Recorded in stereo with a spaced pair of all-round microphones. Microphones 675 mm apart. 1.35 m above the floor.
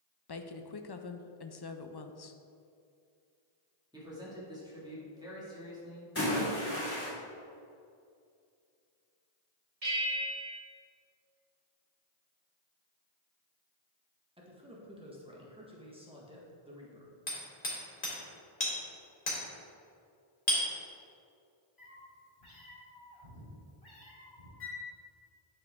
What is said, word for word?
Bake in a quick oven and serve at once. He presented this tribute very seriously. At the foot of Pluto's throne, Hercules saw Death, the Reaper.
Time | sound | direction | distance
0.3 | a woman speaking | 40° left (ahead or behind) | 0.5 m
3.9 | a man speaking | 5° right (ahead or behind) | 2 m
6.2 | a splash | 20° left (ahead or behind) | 2.5 m
9.8 | a bell | 60° right (ahead or behind) | 1.7 m
14.4 | a man speaking | 10° right (ahead or behind) | 1.4 m
17.3 | hammering | 70° left (ahead or behind) | 2 m
21.8 | a cat meowing | 55° left (ahead or behind) | 2.5 m
24.6 | a flute | 20° left (ahead or behind) | 0.9 m